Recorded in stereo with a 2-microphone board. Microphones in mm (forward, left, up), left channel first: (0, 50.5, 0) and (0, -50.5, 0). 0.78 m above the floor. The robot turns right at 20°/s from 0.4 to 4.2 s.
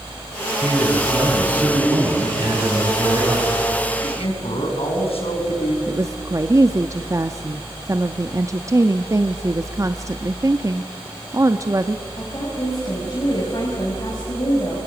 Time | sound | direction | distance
0.6 | a man speaking | straight behind | 6.5 m
4.0 | a man speaking | 75° left (ahead or behind) | 7 m
5.9 | a woman speaking | 30° right (ahead or behind) | 0.9 m
12.2 | a woman speaking | 40° left (ahead or behind) | 5.5 m